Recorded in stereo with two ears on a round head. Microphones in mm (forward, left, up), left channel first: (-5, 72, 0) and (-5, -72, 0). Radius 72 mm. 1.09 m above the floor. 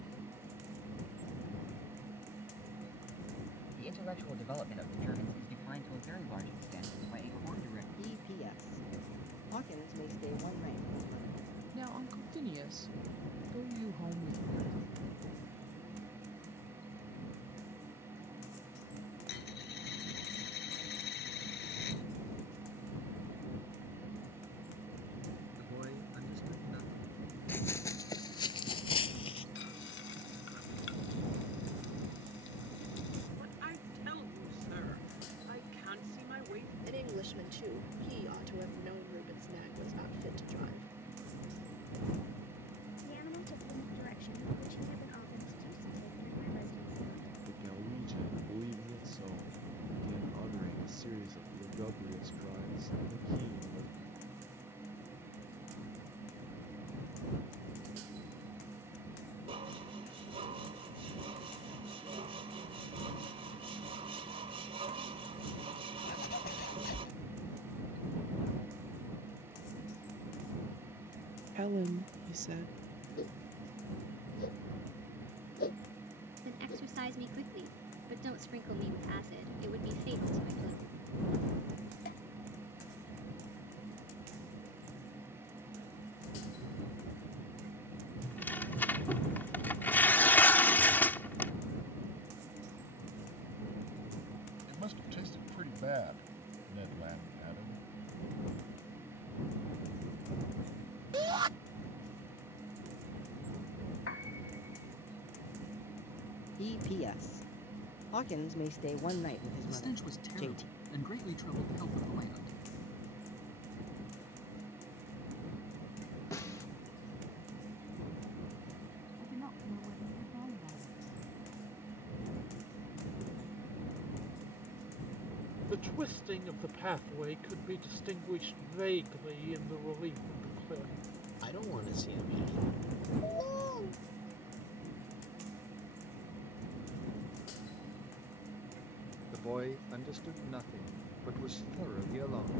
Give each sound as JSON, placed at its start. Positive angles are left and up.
{"t": 3.8, "sound": "a man speaking", "side_deg": 10}
{"t": 8.0, "sound": "a man speaking", "side_deg": 40}
{"t": 11.7, "sound": "a woman speaking", "side_deg": -25}
{"t": 19.3, "sound": "a dropped coin", "side_deg": 70}
{"t": 25.6, "sound": "a man speaking", "side_deg": -85}
{"t": 27.5, "sound": "running footsteps", "side_deg": 10}
{"t": 29.6, "sound": "frying", "side_deg": 85}
{"t": 33.4, "sound": "a woman speaking", "side_deg": -75}
{"t": 36.8, "sound": "a woman speaking", "side_deg": -55}
{"t": 43.1, "sound": "a woman speaking", "side_deg": 55}
{"t": 47.5, "sound": "a man speaking", "side_deg": -25}
{"t": 59.5, "sound": "dishes clattering", "side_deg": -40}
{"t": 66.1, "sound": "a zipper", "side_deg": 65}
{"t": 71.5, "sound": "a woman speaking", "side_deg": -45}
{"t": 73.2, "sound": "a whoosh", "side_deg": 60}
{"t": 76.5, "sound": "a woman speaking", "side_deg": -80}
{"t": 82.0, "sound": "dripping", "side_deg": 65}
{"t": 88.2, "sound": "tearing paper", "side_deg": 15}
{"t": 94.7, "sound": "a man speaking", "side_deg": -35}
{"t": 101.1, "sound": "a shout", "side_deg": -30}
{"t": 104.1, "sound": "a piano", "side_deg": 85}
{"t": 106.6, "sound": "a man speaking", "side_deg": 40}
{"t": 109.7, "sound": "a man speaking", "side_deg": 25}
{"t": 116.3, "sound": "a snare drum", "side_deg": 20}
{"t": 119.2, "sound": "a woman speaking", "side_deg": -10}
{"t": 125.7, "sound": "a man speaking", "side_deg": -10}
{"t": 131.4, "sound": "a man speaking", "side_deg": 30}
{"t": 133.2, "sound": "a bird", "side_deg": 25}
{"t": 139.3, "sound": "a man speaking", "side_deg": -5}